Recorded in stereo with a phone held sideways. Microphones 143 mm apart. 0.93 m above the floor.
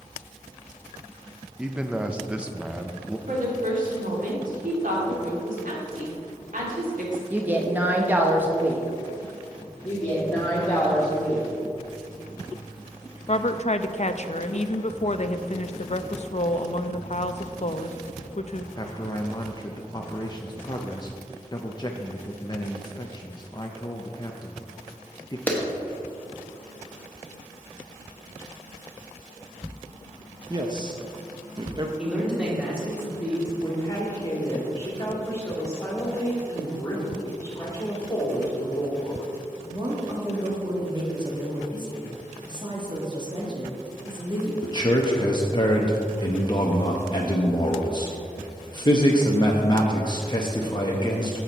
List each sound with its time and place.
1.6 s a man speaking: 10° right (ahead or behind), 0.7 m
3.3 s a woman speaking: 65° right (ahead or behind), 2 m
7.3 s a woman speaking: 15° right (ahead or behind), 0.8 m
9.8 s a woman speaking: 25° left (ahead or behind), 2 m
13.3 s a woman speaking: 50° left (ahead or behind), 0.5 m
18.8 s a man speaking: 30° left (ahead or behind), 0.6 m
25.5 s a clap: 10° left (ahead or behind), 1.3 m
30.5 s a man speaking: 30° right (ahead or behind), 0.6 m
32.0 s a man speaking: 5° right (ahead or behind), 3 m
33.6 s a woman speaking: 20° left (ahead or behind), 3 m
39.7 s a woman speaking: 30° right (ahead or behind), 2 m
44.6 s a man speaking: 30° left (ahead or behind), 0.8 m